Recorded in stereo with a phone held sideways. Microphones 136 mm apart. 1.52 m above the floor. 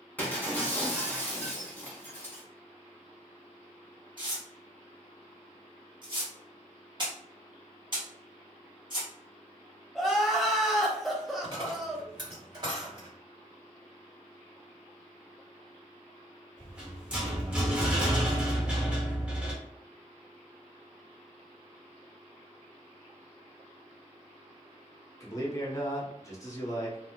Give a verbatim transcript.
Believe me or not, just as you like.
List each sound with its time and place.
0.2 s breaking glass: 15° left (ahead or behind), 1.1 m
4.2 s tearing paper: 35° right (ahead or behind), 1.4 m
9.9 s crying: centre (ahead or behind), 0.6 m
11.4 s a dropped coin: 35° right (ahead or behind), 1.9 m
16.6 s a rattle: 10° right (ahead or behind), 0.9 m
25.2 s a man speaking: 25° left (ahead or behind), 0.8 m